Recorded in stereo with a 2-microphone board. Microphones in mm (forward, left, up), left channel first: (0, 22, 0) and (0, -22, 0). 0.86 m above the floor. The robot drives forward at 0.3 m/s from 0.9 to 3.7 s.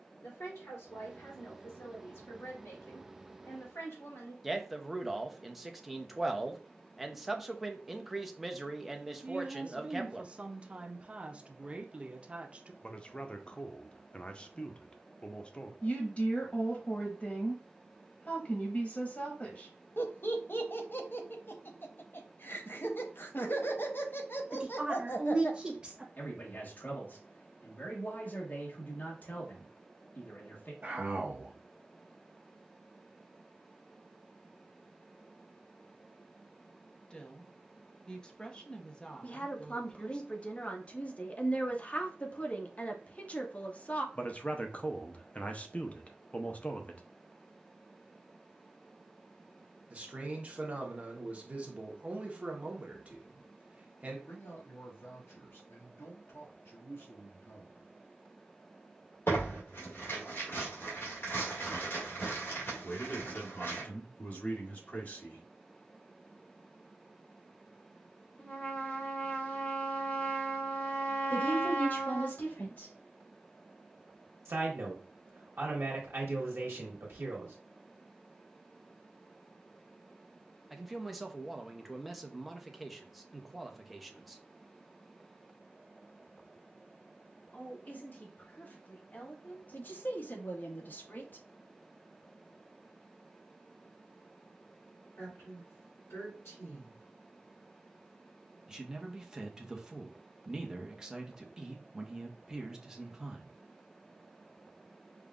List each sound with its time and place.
0.2 s a woman speaking: 75° left (ahead or behind), 2.5 m; by 4.3 s 65° left (ahead or behind), 2.5 m
4.4 s a man speaking: 5° right (ahead or behind), 0.6 m
9.2 s a woman speaking: 25° right (ahead or behind), 0.5 m
12.8 s a man speaking: 25° left (ahead or behind), 0.5 m
15.8 s a woman speaking: 30° left (ahead or behind), 1.0 m
20.0 s laughter: 55° left (ahead or behind), 0.8 m
24.5 s a woman speaking: 20° right (ahead or behind), 0.9 m
26.2 s a man speaking: 40° left (ahead or behind), 1.1 m
30.8 s a man speaking: 55° right (ahead or behind), 0.8 m
37.1 s a woman speaking: 20° left (ahead or behind), 0.7 m
39.2 s a woman speaking: 30° left (ahead or behind), 0.6 m
44.1 s a man speaking: 35° left (ahead or behind), 0.6 m
49.9 s a man speaking: 30° right (ahead or behind), 0.9 m
54.3 s a man speaking: 65° left (ahead or behind), 2.5 m
59.3 s tearing paper: 55° left (ahead or behind), 1.8 m
62.8 s a man speaking: 40° left (ahead or behind), 1.9 m
68.4 s a trumpet: 25° left (ahead or behind), 1.7 m
71.3 s a woman speaking: 35° left (ahead or behind), 2.5 m
74.5 s a man speaking: 60° right (ahead or behind), 1.4 m
80.7 s a man speaking: centre (ahead or behind), 0.6 m
87.5 s a woman speaking: 40° left (ahead or behind), 0.7 m
89.7 s a woman speaking: 45° left (ahead or behind), 0.9 m
95.2 s a woman speaking: 70° left (ahead or behind), 2.5 m
98.7 s a man speaking: 15° right (ahead or behind), 0.7 m